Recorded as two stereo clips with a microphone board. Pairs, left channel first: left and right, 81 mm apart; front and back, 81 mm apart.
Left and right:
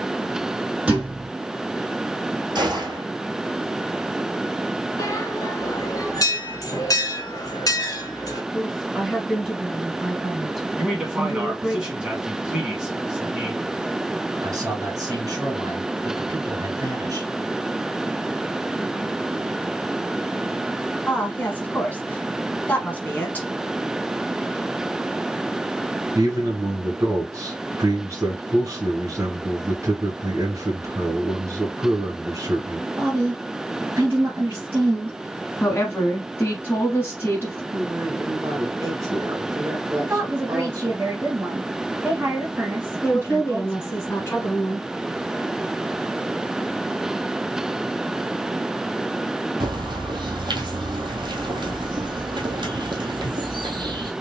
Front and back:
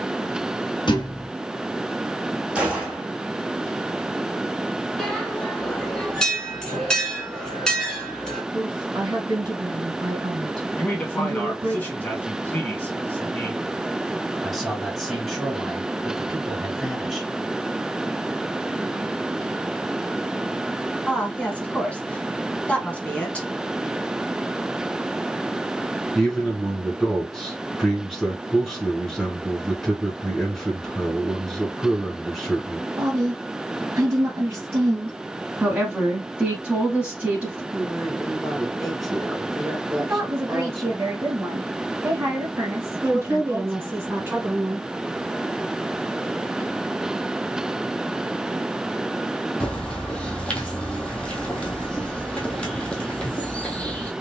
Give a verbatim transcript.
I have been given my hand. We define our positions as you please, said he. I saw that same shoreline, but the people had vanished. Ah, yes, of course. That must be it. Even among the dogs, dreams that closely resemble the typically infantile ones of Perrin were certain. Bobby, I do not understand. However, they told the state of the thought was agreed to be a very good one. They hired a furnace. Well, friendliness is not troubling them.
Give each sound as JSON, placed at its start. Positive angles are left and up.
{"t": 0.9, "sound": "a thud", "azimuth_deg": -15, "distance_m": 1.7}
{"t": 2.5, "sound": "a gunshot", "azimuth_deg": -105, "distance_m": 1.4}
{"t": 5.0, "sound": "a bell", "azimuth_deg": 75, "distance_m": 1.1}
{"t": 8.5, "sound": "a woman speaking", "azimuth_deg": -175, "distance_m": 2.0}
{"t": 10.8, "sound": "a man speaking", "azimuth_deg": -25, "distance_m": 1.5}
{"t": 14.4, "sound": "a man speaking", "azimuth_deg": -95, "distance_m": 2.5}
{"t": 21.1, "sound": "a woman speaking", "azimuth_deg": 50, "distance_m": 1.2}
{"t": 26.1, "sound": "a man speaking", "azimuth_deg": -85, "distance_m": 1.7}
{"t": 33.0, "sound": "a woman speaking", "azimuth_deg": -135, "distance_m": 1.4}
{"t": 35.6, "sound": "a woman speaking", "azimuth_deg": 120, "distance_m": 1.1}
{"t": 37.7, "sound": "a woman speaking", "azimuth_deg": -90, "distance_m": 1.9}
{"t": 40.0, "sound": "a woman speaking", "azimuth_deg": -140, "distance_m": 1.5}
{"t": 43.0, "sound": "a woman speaking", "azimuth_deg": 130, "distance_m": 1.4}
{"t": 49.6, "sound": "a bird", "azimuth_deg": -75, "distance_m": 1.0}